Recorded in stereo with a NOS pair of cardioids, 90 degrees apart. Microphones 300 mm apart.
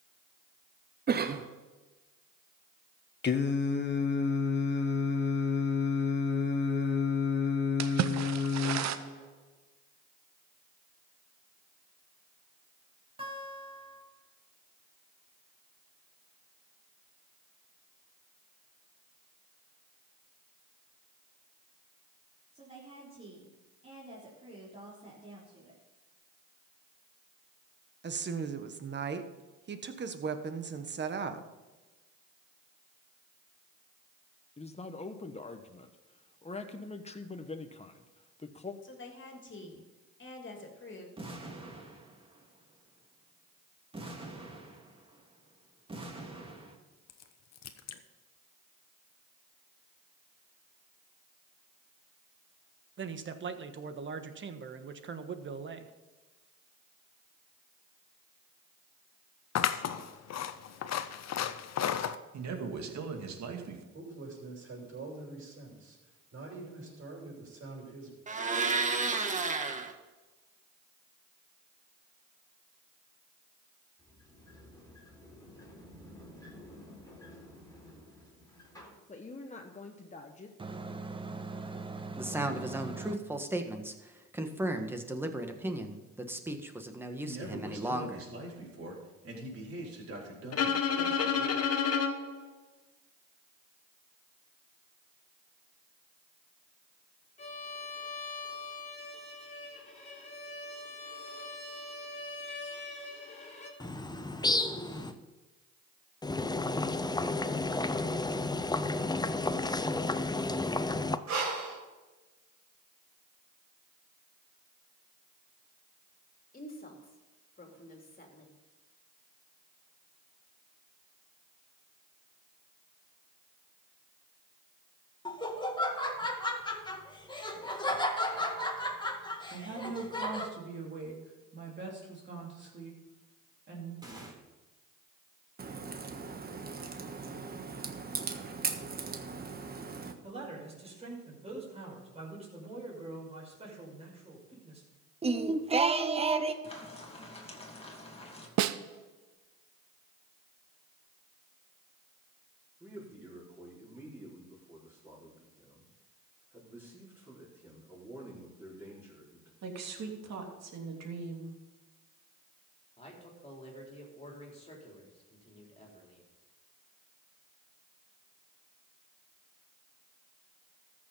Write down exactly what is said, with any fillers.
Do So they had tea, and as it proved, all sat down to it. As soon as it was night, he took his weapons and set out. It is not open to argument or academic treatment of any kind. The cult. So they had tea, and as it proved. Then he stepped lightly toward the larger chamber in which Colonel Woodville lay. He never was ill in his life before. Hopelessness had dulled every sense, not even a start with the sound of his... But you are not going to dodge it. The sound of his own truthful statements confirmed his deliberate opinion that speech was of no use to him any longer. He never was ill in his life before, and he behaves to Doctor Dunn. Insults broke from those set lips. I had no cause to be awake. My best was gone to sleep, and... The latter is to strengthen those powers by which the boy or girl by special natural fitness... Three of the Iroquois, immediately before the slaughter began, had received from Etienne a warning of their danger. Like sweet thoughts in a dream. I took the liberty of ordering circulars, continued Everly.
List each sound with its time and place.
1.1 s a cough: 30° right, 0.7 m
3.2 s singing: 35° left, 1.5 m
7.8 s a splash: 65° right, 0.9 m
13.2 s a guitar: 20° right, 3.5 m
22.5 s a woman speaking: 20° right, 3.5 m
28.0 s a woman speaking: 35° right, 1.4 m
34.6 s a man speaking: 20° left, 1.1 m
38.8 s a woman speaking: 40° left, 3 m
41.2 s an explosion: 20° right, 2 m
47.1 s a crack: 60° left, 1.1 m
53.0 s a man speaking: 40° right, 1.4 m
59.5 s scissors: 60° left, 0.8 m
62.3 s a man speaking: 65° right, 2.5 m
63.9 s a man speaking: 45° right, 6.5 m
68.3 s a blender: 25° right, 1.4 m
74.0 s a sliding door: 10° left, 4 m
79.1 s a woman speaking: 25° left, 1.1 m
80.6 s a microwave: 15° right, 1.1 m
82.2 s a man speaking: 5° right, 1.6 m
87.2 s a man speaking: 45° right, 5 m
90.5 s a violin: 55° left, 1.3 m
97.4 s a violin: 20° left, 3.5 m
103.8 s a bird: 15° left, 0.9 m
106.2 s boiling: 15° left, 0.6 m
111.3 s breathing: 65° right, 4 m
116.5 s a woman speaking: 30° left, 3 m
125.2 s laughter: 15° left, 2 m
129.5 s a woman speaking: 35° right, 3.5 m
134.0 s tearing paper: 15° right, 3.5 m
135.6 s a crack: 30° right, 1.4 m
140.2 s a man speaking: 20° right, 5.5 m
145.2 s singing: 20° right, 0.8 m
146.6 s frying: 20° left, 2.5 m
148.6 s a snare drum: 65° right, 0.7 m
152.8 s a man speaking: 5° right, 5 m
159.6 s a woman speaking: 60° right, 3 m
163.0 s a man speaking: 20° left, 4 m